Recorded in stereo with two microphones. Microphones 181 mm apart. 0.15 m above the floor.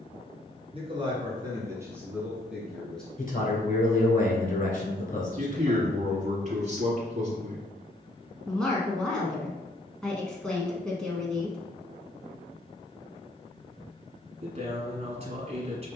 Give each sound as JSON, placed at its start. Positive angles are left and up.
{"t": 0.7, "sound": "a man speaking", "side_deg": -35, "distance_m": 1.7}
{"t": 3.2, "sound": "a man speaking", "side_deg": 50, "distance_m": 1.7}
{"t": 5.4, "sound": "a man speaking", "side_deg": -40, "distance_m": 1.5}
{"t": 8.5, "sound": "a woman speaking", "side_deg": 5, "distance_m": 1.1}
{"t": 14.4, "sound": "a man speaking", "side_deg": -35, "distance_m": 1.4}